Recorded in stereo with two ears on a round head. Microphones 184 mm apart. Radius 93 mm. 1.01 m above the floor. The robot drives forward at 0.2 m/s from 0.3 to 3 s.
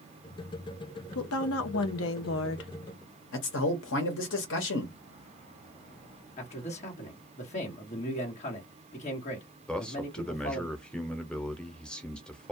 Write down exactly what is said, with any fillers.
Wilt thou not one day, Lord? That's the whole point of this discussion. After this happening, the fame of the Mugen Kane became great. Thus, up to the measure of human ability, he seems to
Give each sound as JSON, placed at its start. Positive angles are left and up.
{"t": 1.1, "sound": "a woman speaking", "side_deg": 80, "distance_m": 0.7}
{"t": 3.3, "sound": "a man speaking", "side_deg": 70, "distance_m": 0.9}
{"t": 6.4, "sound": "a man speaking", "side_deg": 35, "distance_m": 1.1}
{"t": 9.7, "sound": "a man speaking", "side_deg": 5, "distance_m": 0.5}